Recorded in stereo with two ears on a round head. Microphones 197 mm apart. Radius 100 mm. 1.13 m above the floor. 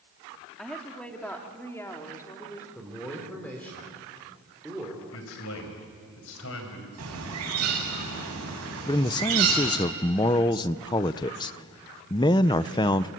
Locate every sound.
0.6 s a woman speaking: centre (ahead or behind), 2.5 m; by 2.6 s 20° left (ahead or behind), 3 m
2.8 s a man speaking: 10° left (ahead or behind), 3.5 m
5.1 s a man speaking: 65° left (ahead or behind), 5 m
7.0 s a bird: 75° right (ahead or behind), 7.5 m
8.9 s a man speaking: 20° left (ahead or behind), 0.5 m